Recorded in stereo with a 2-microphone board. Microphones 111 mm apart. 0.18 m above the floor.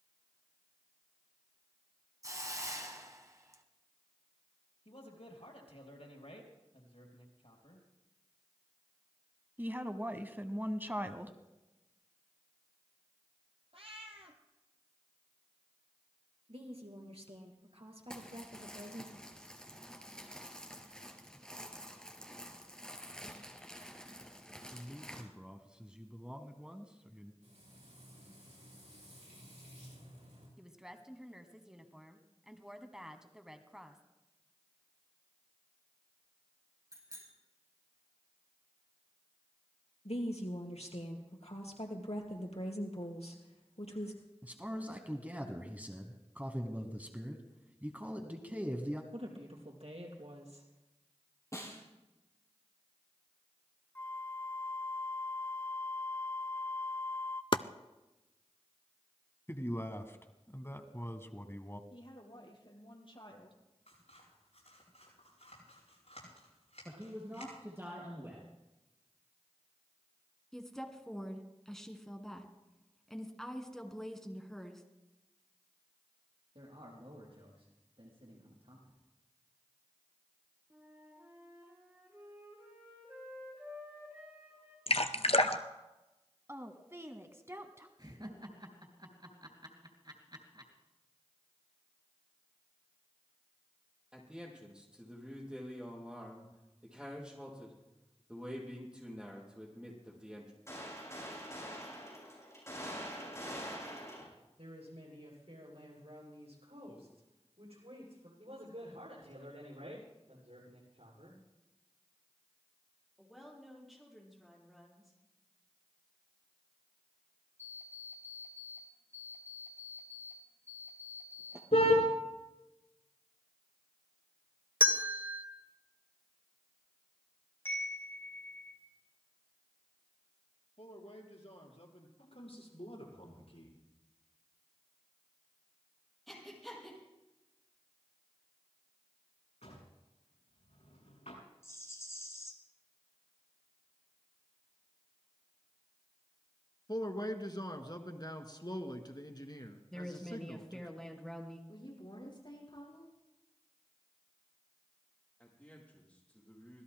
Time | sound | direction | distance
2.2 | a hiss | 30° right (ahead or behind) | 1.5 m
4.8 | a man speaking | 70° left (ahead or behind) | 4.5 m
9.6 | a woman speaking | 20° right (ahead or behind) | 1.0 m
13.7 | a cat meowing | 60° right (ahead or behind) | 2 m
16.5 | a woman speaking | 65° right (ahead or behind) | 3 m
18.1 | crumpling | 5° left (ahead or behind) | 2 m
24.7 | a man speaking | 10° right (ahead or behind) | 1.2 m
27.4 | frying | 85° right | 9 m
30.6 | a woman speaking | 5° right (ahead or behind) | 1.3 m
36.9 | a bicycle bell | 30° right (ahead or behind) | 5 m
40.0 | a woman speaking | 75° left (ahead or behind) | 3.5 m
44.4 | a man speaking | 15° right (ahead or behind) | 1.5 m
49.1 | a woman speaking | 75° right (ahead or behind) | 4.5 m
51.5 | a snare drum | 30° left (ahead or behind) | 3.5 m
54.0 | a flute | 20° left (ahead or behind) | 0.7 m
57.5 | chopping | 50° left (ahead or behind) | 0.5 m
59.5 | a man speaking | 20° left (ahead or behind) | 1.2 m
61.9 | a woman speaking | 50° left (ahead or behind) | 4 m
63.9 | scissors | 80° left | 9 m
66.8 | a man speaking | 20° right (ahead or behind) | 4.5 m
70.5 | a woman speaking | 5° left (ahead or behind) | 2.0 m
76.5 | a man speaking | 60° right (ahead or behind) | 6.5 m
80.7 | a flute | 20° right (ahead or behind) | 6 m
84.9 | dripping | 65° left (ahead or behind) | 1.0 m
86.5 | a woman speaking | 25° right (ahead or behind) | 1.2 m
88.0 | laughter | 40° right (ahead or behind) | 3.5 m
94.1 | a man speaking | 10° right (ahead or behind) | 5.5 m
100.7 | a gunshot | 25° left (ahead or behind) | 8 m
104.6 | a woman speaking | 65° right (ahead or behind) | 10 m
108.4 | a man speaking | 75° right (ahead or behind) | 10 m
113.2 | a woman speaking | centre (ahead or behind) | 6 m
117.6 | an alarm clock | 25° right (ahead or behind) | 2.5 m
121.7 | a car horn | 85° left | 8 m
124.8 | a bell | 15° right (ahead or behind) | 2 m
127.7 | a chime | 20° left (ahead or behind) | 7 m
130.8 | a man speaking | 70° left (ahead or behind) | 4 m
132.2 | a man speaking | 65° left (ahead or behind) | 7.5 m
136.3 | breathing | centre (ahead or behind) | 5 m
139.6 | a drawer | 85° left | 6.5 m
141.6 | a rattle | 25° left (ahead or behind) | 1.7 m
146.9 | a man speaking | 40° left (ahead or behind) | 1.7 m
149.9 | a woman speaking | 5° left (ahead or behind) | 1.7 m
151.7 | a woman speaking | 45° left (ahead or behind) | 7.5 m
155.4 | a man speaking | 10° left (ahead or behind) | 6 m